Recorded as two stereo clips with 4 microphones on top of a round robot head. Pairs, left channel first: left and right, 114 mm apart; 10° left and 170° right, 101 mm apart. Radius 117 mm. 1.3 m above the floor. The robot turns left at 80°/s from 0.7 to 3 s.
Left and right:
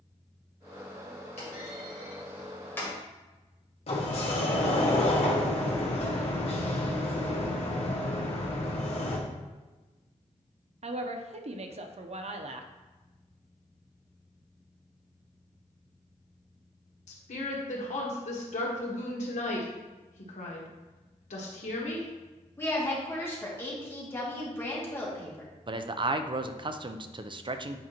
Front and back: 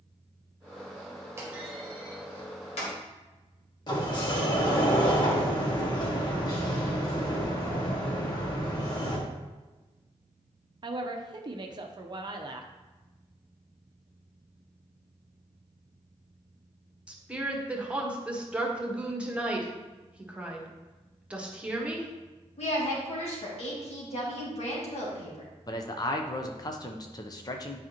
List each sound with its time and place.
1.4 s a clunk: 130° left, 1.8 m; by 2.9 s 5° left, 1.8 m
3.9 s a sliding door: 60° left, 1.6 m
10.8 s a woman speaking: 120° right, 0.7 m
17.1 s a woman speaking: 110° left, 1.4 m
22.6 s a woman speaking: 20° left, 2 m
25.7 s a man speaking: 45° right, 0.6 m